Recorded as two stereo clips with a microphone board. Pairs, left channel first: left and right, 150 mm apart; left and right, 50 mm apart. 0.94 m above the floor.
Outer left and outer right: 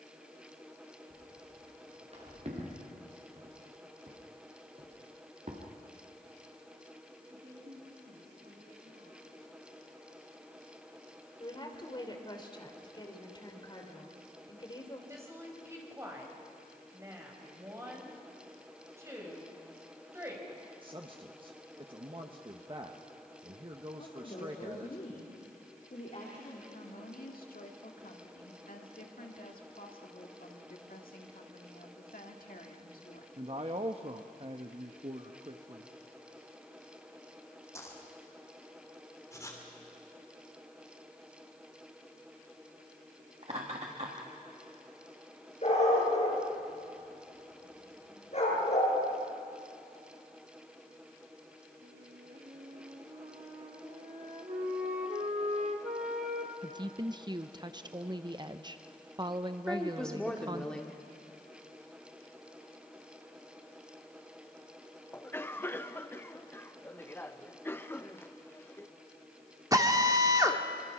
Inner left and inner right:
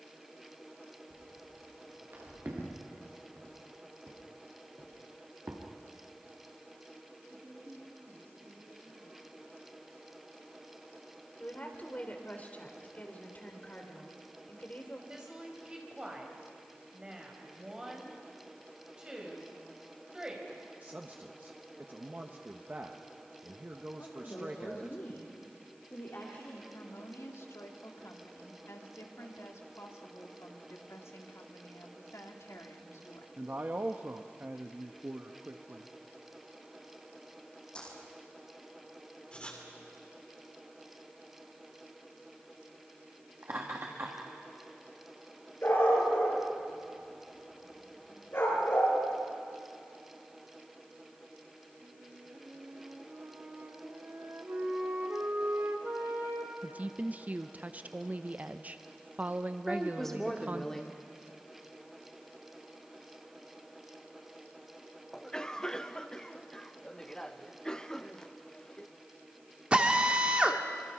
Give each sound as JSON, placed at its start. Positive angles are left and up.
{"t": 1.1, "sound": "footsteps", "side_deg": -45, "distance_m": 9.0}
{"t": 7.3, "sound": "a woman speaking", "side_deg": -70, "distance_m": 9.5}
{"t": 11.4, "sound": "a woman speaking", "side_deg": 30, "distance_m": 3.0}
{"t": 15.1, "sound": "a woman speaking", "side_deg": -20, "distance_m": 4.5}
{"t": 20.8, "sound": "a man speaking", "side_deg": -35, "distance_m": 1.0}
{"t": 24.0, "sound": "a woman speaking", "side_deg": 50, "distance_m": 3.0}
{"t": 26.7, "sound": "a woman speaking", "side_deg": 75, "distance_m": 2.5}
{"t": 33.4, "sound": "a man speaking", "side_deg": -40, "distance_m": 0.9}
{"t": 37.8, "sound": "a dropped coin", "side_deg": 20, "distance_m": 3.0}
{"t": 39.3, "sound": "writing", "side_deg": 20, "distance_m": 3.0}
{"t": 43.4, "sound": "laughter", "side_deg": -45, "distance_m": 1.6}
{"t": 45.6, "sound": "a dog barking", "side_deg": 50, "distance_m": 6.5}
{"t": 51.8, "sound": "a flute", "side_deg": -55, "distance_m": 2.5}
{"t": 56.6, "sound": "a woman speaking", "side_deg": -30, "distance_m": 0.7}
{"t": 59.7, "sound": "a woman speaking", "side_deg": 5, "distance_m": 2.0}
{"t": 65.1, "sound": "a cough", "side_deg": 15, "distance_m": 0.7}
{"t": 69.7, "sound": "a drill", "side_deg": -25, "distance_m": 1.3}